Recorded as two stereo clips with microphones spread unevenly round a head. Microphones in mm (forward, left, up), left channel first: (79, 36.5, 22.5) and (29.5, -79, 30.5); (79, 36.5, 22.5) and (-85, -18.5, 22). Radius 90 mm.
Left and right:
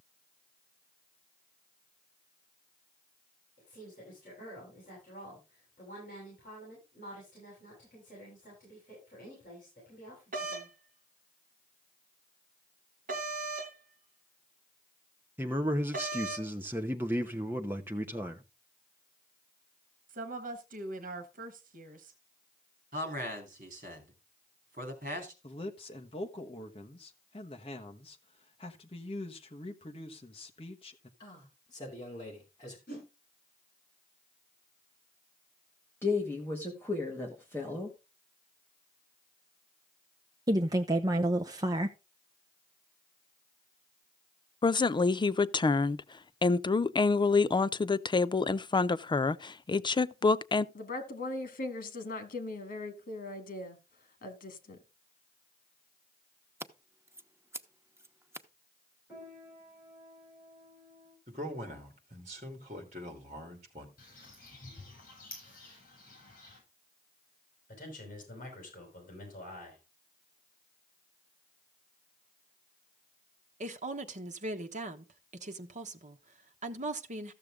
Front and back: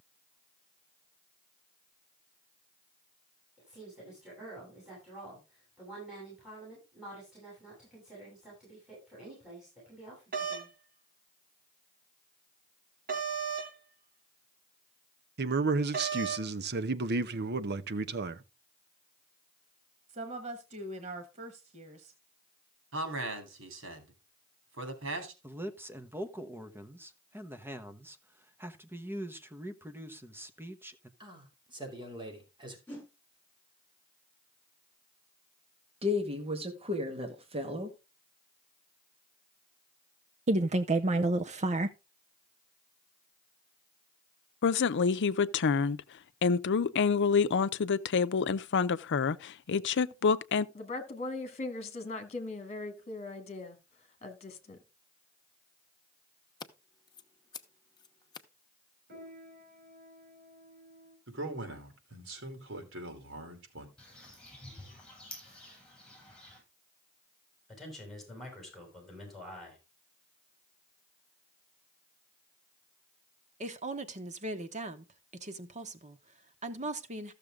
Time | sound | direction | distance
3.6 | a woman speaking | 110° left | 8.5 m
10.3 | a doorbell | 135° right | 2.0 m
15.4 | a man speaking | 170° left | 0.9 m
20.1 | a woman speaking | 110° right | 1.3 m
22.9 | a man speaking | 155° right | 3.5 m
25.4 | a man speaking | 120° left | 1.2 m
31.2 | a man speaking | 135° left | 3 m
32.9 | a whoosh | 100° left | 8.5 m
36.0 | a woman speaking | 140° left | 2.0 m
40.5 | a woman speaking | 165° right | 0.7 m
44.6 | a woman speaking | 15° left | 0.6 m
50.8 | a woman speaking | 75° left | 1.9 m
56.6 | scissors | 45° right | 0.9 m
59.1 | a piano | 165° left | 6 m
61.3 | a man speaking | 160° right | 3 m
64.0 | a bird | 105° left | 7.5 m
67.7 | a man speaking | 110° left | 5.5 m
73.6 | a woman speaking | 120° right | 1.1 m